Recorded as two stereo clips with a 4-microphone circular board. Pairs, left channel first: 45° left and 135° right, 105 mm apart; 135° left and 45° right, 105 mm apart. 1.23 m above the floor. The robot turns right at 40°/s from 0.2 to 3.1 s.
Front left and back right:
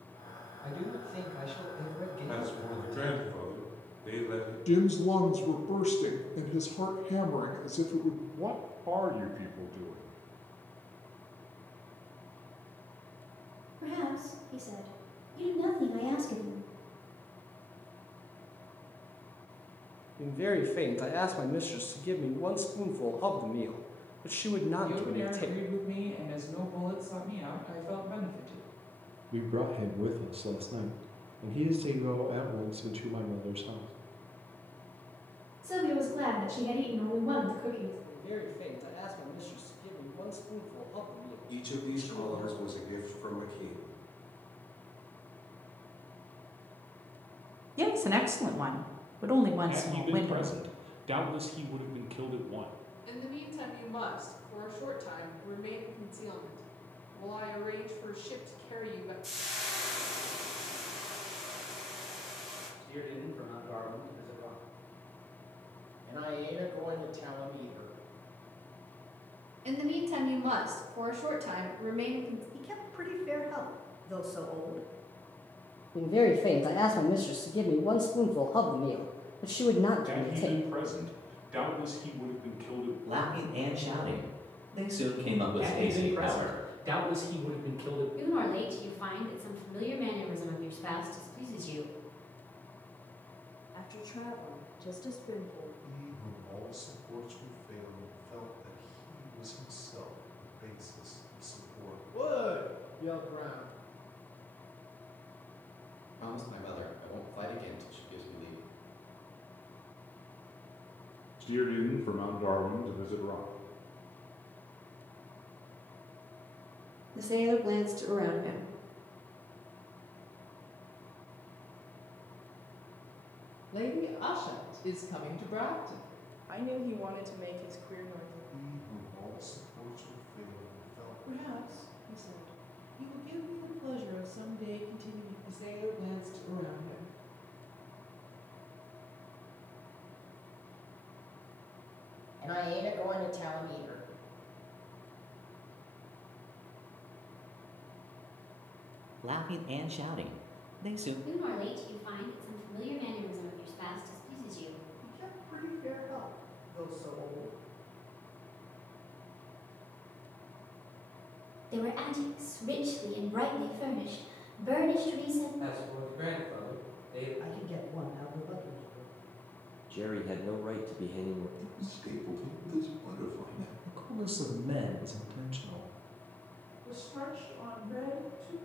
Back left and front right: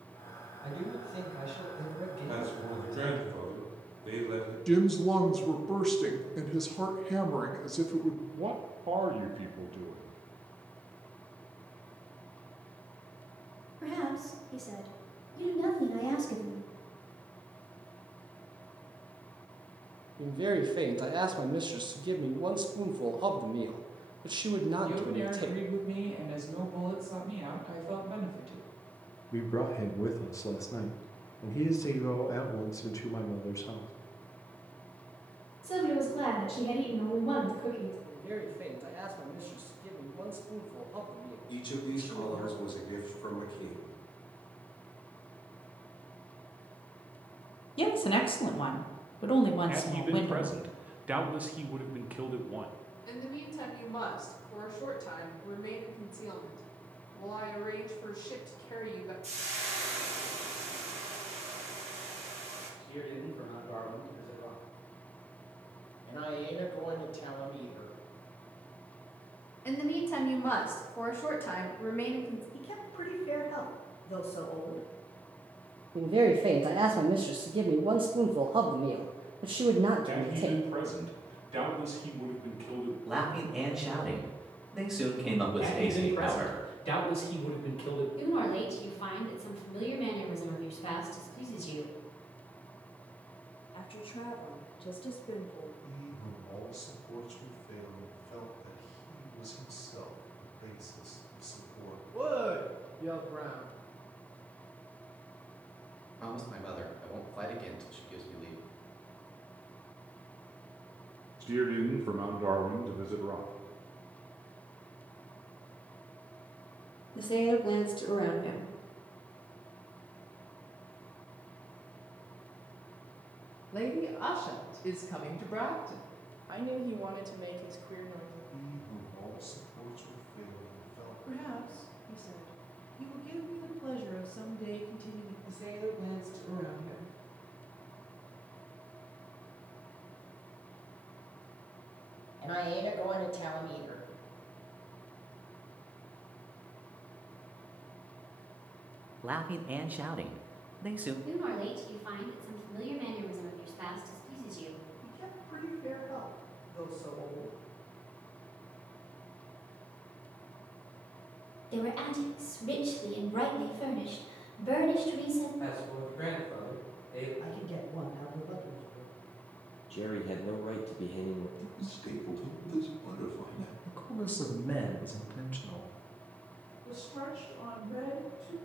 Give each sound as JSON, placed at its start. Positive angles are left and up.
{"t": 0.6, "sound": "a man speaking", "azimuth_deg": -75, "distance_m": 2.0}
{"t": 2.3, "sound": "a man speaking", "azimuth_deg": -55, "distance_m": 1.6}
{"t": 4.7, "sound": "a woman speaking", "azimuth_deg": 50, "distance_m": 0.7}
{"t": 8.3, "sound": "a man speaking", "azimuth_deg": -75, "distance_m": 0.7}
{"t": 13.8, "sound": "a woman speaking", "azimuth_deg": -135, "distance_m": 1.7}
{"t": 15.4, "sound": "a woman speaking", "azimuth_deg": 80, "distance_m": 1.5}
{"t": 20.2, "sound": "a man speaking", "azimuth_deg": -20, "distance_m": 0.6}
{"t": 24.8, "sound": "a woman speaking", "azimuth_deg": -20, "distance_m": 1.8}
{"t": 29.3, "sound": "a man speaking", "azimuth_deg": -165, "distance_m": 0.6}
{"t": 35.6, "sound": "a woman speaking", "azimuth_deg": 165, "distance_m": 1.9}
{"t": 38.0, "sound": "a man speaking", "azimuth_deg": 25, "distance_m": 1.2}
{"t": 41.5, "sound": "a man speaking", "azimuth_deg": 90, "distance_m": 1.4}
{"t": 47.8, "sound": "a woman speaking", "azimuth_deg": 160, "distance_m": 0.8}
{"t": 49.7, "sound": "a man speaking", "azimuth_deg": -120, "distance_m": 0.6}
{"t": 53.1, "sound": "a woman speaking", "azimuth_deg": 80, "distance_m": 1.4}
{"t": 59.2, "sound": "frying", "azimuth_deg": -45, "distance_m": 1.3}
{"t": 62.8, "sound": "a man speaking", "azimuth_deg": 125, "distance_m": 2.5}
{"t": 66.1, "sound": "a woman speaking", "azimuth_deg": 170, "distance_m": 1.7}
{"t": 69.7, "sound": "a woman speaking", "azimuth_deg": -155, "distance_m": 1.5}
{"t": 72.5, "sound": "a woman speaking", "azimuth_deg": 135, "distance_m": 0.9}
{"t": 76.0, "sound": "a man speaking", "azimuth_deg": -5, "distance_m": 0.5}
{"t": 80.1, "sound": "a man speaking", "azimuth_deg": -55, "distance_m": 2.0}
{"t": 83.1, "sound": "a man speaking", "azimuth_deg": -130, "distance_m": 1.8}
{"t": 85.6, "sound": "a man speaking", "azimuth_deg": 165, "distance_m": 3.0}
{"t": 88.2, "sound": "a woman speaking", "azimuth_deg": 120, "distance_m": 2.0}
{"t": 93.7, "sound": "a woman speaking", "azimuth_deg": 100, "distance_m": 1.0}
{"t": 95.8, "sound": "a man speaking", "azimuth_deg": 135, "distance_m": 3.0}
{"t": 102.1, "sound": "a man speaking", "azimuth_deg": 30, "distance_m": 0.7}
{"t": 106.2, "sound": "a man speaking", "azimuth_deg": 55, "distance_m": 1.5}
{"t": 111.4, "sound": "a man speaking", "azimuth_deg": 10, "distance_m": 0.7}
{"t": 117.2, "sound": "a woman speaking", "azimuth_deg": 170, "distance_m": 1.0}
{"t": 123.7, "sound": "a woman speaking", "azimuth_deg": 60, "distance_m": 0.9}
{"t": 126.5, "sound": "a woman speaking", "azimuth_deg": -80, "distance_m": 0.8}
{"t": 128.5, "sound": "a man speaking", "azimuth_deg": 105, "distance_m": 1.8}
{"t": 131.3, "sound": "a woman speaking", "azimuth_deg": -150, "distance_m": 1.2}
{"t": 135.4, "sound": "a woman speaking", "azimuth_deg": 15, "distance_m": 2.5}
{"t": 142.4, "sound": "a woman speaking", "azimuth_deg": 105, "distance_m": 1.8}
{"t": 149.2, "sound": "a man speaking", "azimuth_deg": -120, "distance_m": 0.5}
{"t": 151.2, "sound": "a woman speaking", "azimuth_deg": 10, "distance_m": 1.9}
{"t": 155.0, "sound": "a woman speaking", "azimuth_deg": -175, "distance_m": 2.0}
{"t": 161.7, "sound": "a woman speaking", "azimuth_deg": 165, "distance_m": 3.0}
{"t": 165.6, "sound": "a man speaking", "azimuth_deg": -165, "distance_m": 2.5}
{"t": 167.4, "sound": "a man speaking", "azimuth_deg": 125, "distance_m": 2.5}
{"t": 169.9, "sound": "a man speaking", "azimuth_deg": 120, "distance_m": 0.5}
{"t": 171.6, "sound": "a man speaking", "azimuth_deg": 160, "distance_m": 2.0}
{"t": 173.8, "sound": "a man speaking", "azimuth_deg": -150, "distance_m": 1.0}
{"t": 176.8, "sound": "a woman speaking", "azimuth_deg": 140, "distance_m": 3.0}